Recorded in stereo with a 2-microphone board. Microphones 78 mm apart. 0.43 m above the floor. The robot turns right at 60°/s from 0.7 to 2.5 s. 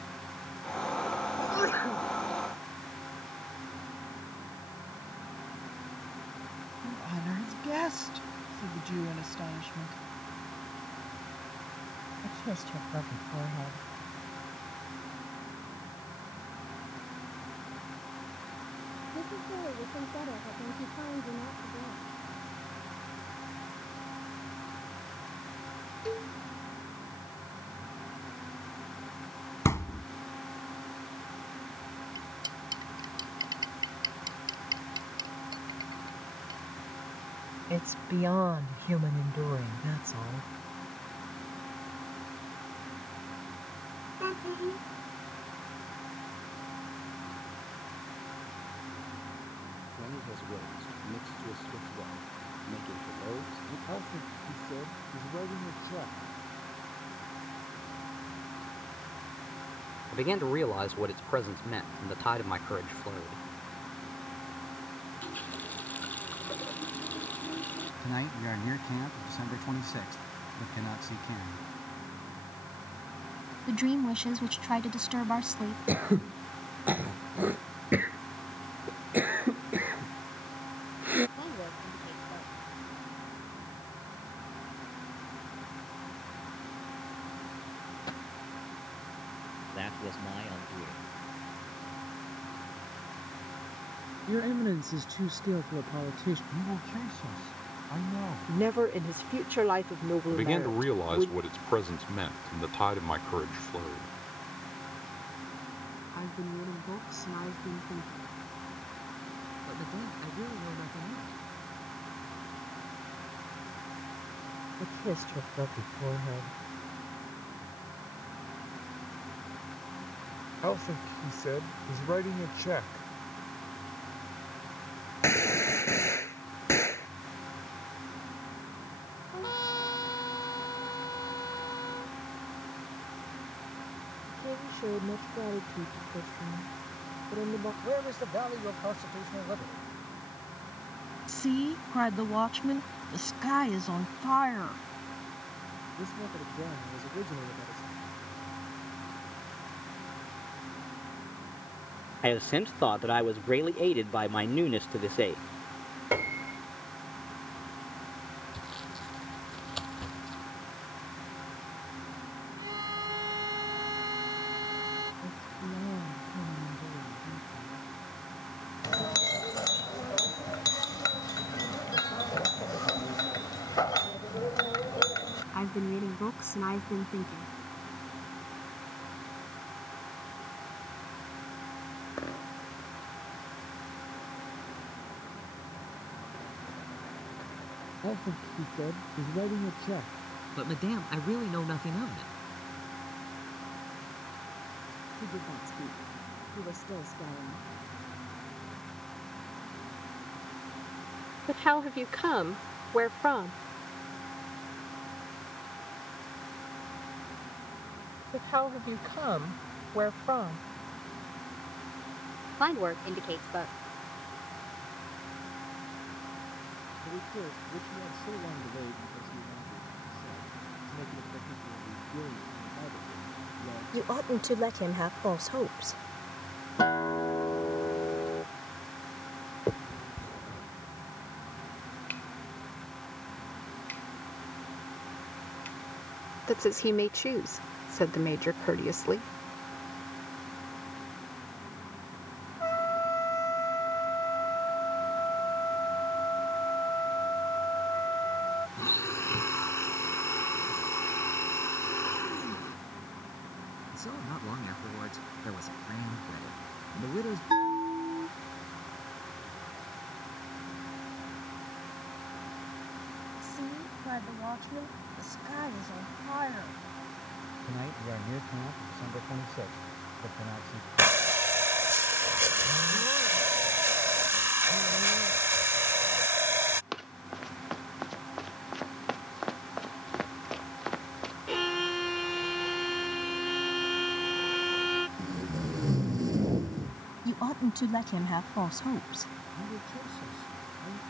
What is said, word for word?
"You honor his guest," said the Jew in astonishment. I kissed her broken forehead. Missus Bailey will think better of it when she finds you're not for dinner. It's beyond human enduring, that's all. When he has raised, mix to a stiff dough. Make into loaves and... I think, he said, he's writing a tract. I began to realize what its presence meant, and the tide of my courage flowed. Tonight we are near camp, December twenty-sixth, but cannot see Karen. We dream wishes which try to disturb our sleep. Legwork indicates both. That was my undoing. Your Eminence is too skillful a politician. He will chase us. I know. Never in his future life of noble merit. I began to realize would... what its presence meant, and the tide of my courage flowed. I've been reading books, and I've been thinking. But, Madame, I really know nothing else. I kissed her fluffy forehead. Elphick, he said, is writing a check. The king showed much gratitude to Tristram, but in the bar... Where is the value of constitutional liberty? See, cried the watchman, the sky is on fire. This method of drawing was original with Edison. I have since thought that I was greatly aided by my newness to this aid. It's beyond human enduring, that's all. I've been reading books and I've been thinking. Elphick, he said, is writing a check. But, Madame, I really know nothing of it. He did not speak. He was still scowling. But how have you come? Where from? But how have you come? Where from? Line work indicates both. The report, which he had so long delayed because he imagined, he said, to make it a particularly brilliant and private one, read... You oughtn't to let him have false hopes. That's as he may choose, said the Major courteously. So, not long afterwards, there was a grand wedding, and the widow's... See, cried the watchman, the sky is on fire. Tonight we are near camp, December twenty-sixth, but cannot see... You oughtn't to let him have false hopes. He will chase us. I...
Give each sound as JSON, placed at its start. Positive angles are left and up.
{"t": 1.4, "sound": "a sneeze", "azimuth_deg": 130}
{"t": 6.8, "sound": "a woman speaking", "side_deg": -10}
{"t": 12.2, "sound": "a woman speaking", "side_deg": 0}
{"t": 19.1, "sound": "a woman speaking", "side_deg": 55}
{"t": 26.1, "sound": "a cowbell", "side_deg": 10}
{"t": 29.6, "sound": "a thud", "side_deg": 40}
{"t": 32.1, "sound": "cutlery clinking", "side_deg": -65}
{"t": 37.7, "sound": "a woman speaking", "side_deg": -30}
{"t": 44.2, "sound": "a child speaking", "side_deg": -30}
{"t": 50.0, "sound": "a man speaking", "side_deg": 0}
{"t": 53.9, "sound": "a man speaking", "side_deg": 45}
{"t": 60.1, "sound": "a man speaking", "side_deg": 20}
{"t": 65.2, "sound": "a running tap", "side_deg": 20}
{"t": 68.0, "sound": "a man speaking", "side_deg": 50}
{"t": 73.7, "sound": "a woman speaking", "side_deg": -10}
{"t": 75.9, "sound": "throat clearing", "side_deg": -25}
{"t": 81.4, "sound": "a woman speaking", "side_deg": 80}
{"t": 88.1, "sound": "a dropped coin", "side_deg": 60}
{"t": 89.7, "sound": "a man speaking", "side_deg": 0}
{"t": 94.3, "sound": "a woman speaking", "side_deg": -55}
{"t": 96.5, "sound": "a man speaking", "side_deg": 10}
{"t": 98.5, "sound": "a woman speaking", "side_deg": -25}
{"t": 100.3, "sound": "a man speaking", "side_deg": 15}
{"t": 106.1, "sound": "a woman speaking", "side_deg": 45}
{"t": 109.7, "sound": "a man speaking", "side_deg": -50}
{"t": 114.8, "sound": "a woman speaking", "side_deg": -35}
{"t": 120.6, "sound": "a man speaking", "side_deg": 40}
{"t": 125.2, "sound": "a gunshot", "side_deg": 35}
{"t": 129.3, "sound": "a trumpet", "side_deg": 50}
{"t": 134.3, "sound": "a woman speaking", "side_deg": -50}
{"t": 137.8, "sound": "a man speaking", "side_deg": -60}
{"t": 141.3, "sound": "a woman speaking", "side_deg": 5}
{"t": 146.0, "sound": "a man speaking", "side_deg": -50}
{"t": 152.2, "sound": "a man speaking", "side_deg": 20}
{"t": 156.1, "sound": "a piano", "side_deg": -30}
{"t": 158.5, "sound": "sawing", "side_deg": 5}
{"t": 162.6, "sound": "a violin", "side_deg": -55}
{"t": 165.2, "sound": "a woman speaking", "side_deg": 80}
{"t": 168.8, "sound": "a clink", "side_deg": 55}
{"t": 175.5, "sound": "a woman speaking", "side_deg": 30}
{"t": 182.2, "sound": "a dropped coin", "side_deg": 45}
{"t": 188.0, "sound": "a man speaking", "side_deg": 75}
{"t": 190.6, "sound": "a man speaking", "side_deg": 5}
{"t": 195.2, "sound": "a woman speaking", "side_deg": 40}
{"t": 201.5, "sound": "a woman speaking", "side_deg": -15}
{"t": 208.3, "sound": "a woman speaking", "side_deg": -55}
{"t": 212.6, "sound": "a woman speaking", "side_deg": -25}
{"t": 217.0, "sound": "a man speaking", "side_deg": 80}
{"t": 223.9, "sound": "a woman speaking", "side_deg": -55}
{"t": 226.8, "sound": "a guitar", "side_deg": 50}
{"t": 229.7, "sound": "a finger snap", "side_deg": 25}
{"t": 236.5, "sound": "a woman speaking", "side_deg": 40}
{"t": 242.6, "sound": "a trumpet", "side_deg": 40}
{"t": 248.8, "sound": "a blender", "side_deg": 35}
{"t": 253.9, "sound": "a man speaking", "side_deg": 45}
{"t": 257.5, "sound": "a bell", "side_deg": -75}
{"t": 263.4, "sound": "a woman speaking", "side_deg": -55}
{"t": 267.6, "sound": "a man speaking", "side_deg": -50}
{"t": 271.0, "sound": "breathing", "side_deg": -35}
{"t": 276.9, "sound": "running footsteps", "side_deg": -5}
{"t": 281.5, "sound": "a violin", "side_deg": 0}
{"t": 285.2, "sound": "tape being pulled", "side_deg": -50}
{"t": 287.2, "sound": "a woman speaking", "side_deg": 65}
{"t": 289.6, "sound": "a man speaking", "side_deg": -80}